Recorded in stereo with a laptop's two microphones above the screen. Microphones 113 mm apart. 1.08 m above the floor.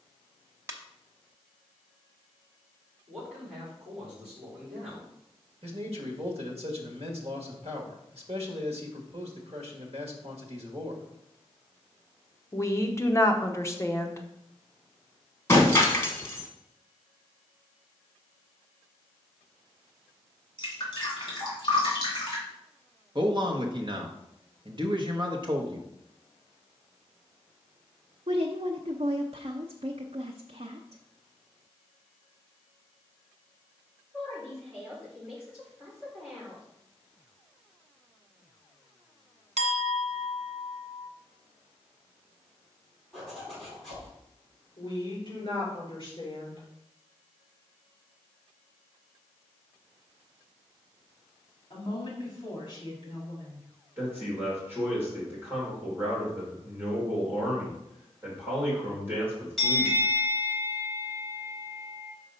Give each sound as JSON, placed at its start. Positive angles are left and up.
{"t": 0.7, "sound": "a ringtone", "side_deg": -25, "distance_m": 0.7}
{"t": 3.1, "sound": "a man speaking", "side_deg": -10, "distance_m": 4.0}
{"t": 5.6, "sound": "a man speaking", "side_deg": -65, "distance_m": 1.6}
{"t": 12.5, "sound": "a woman speaking", "side_deg": 25, "distance_m": 0.7}
{"t": 15.5, "sound": "breaking glass", "side_deg": 25, "distance_m": 1.0}
{"t": 20.6, "sound": "dripping", "side_deg": 45, "distance_m": 2.5}
{"t": 23.1, "sound": "a man speaking", "side_deg": -45, "distance_m": 0.9}
{"t": 28.3, "sound": "a woman speaking", "side_deg": -75, "distance_m": 0.6}
{"t": 34.1, "sound": "a woman speaking", "side_deg": -5, "distance_m": 3.0}
{"t": 39.6, "sound": "a clink", "side_deg": -80, "distance_m": 0.6}
{"t": 43.1, "sound": "a zipper", "side_deg": 5, "distance_m": 2.5}
{"t": 44.8, "sound": "a woman speaking", "side_deg": 45, "distance_m": 3.5}
{"t": 51.7, "sound": "a woman speaking", "side_deg": 45, "distance_m": 2.0}
{"t": 54.0, "sound": "a man speaking", "side_deg": -15, "distance_m": 3.0}
{"t": 59.6, "sound": "a bell", "side_deg": 5, "distance_m": 2.5}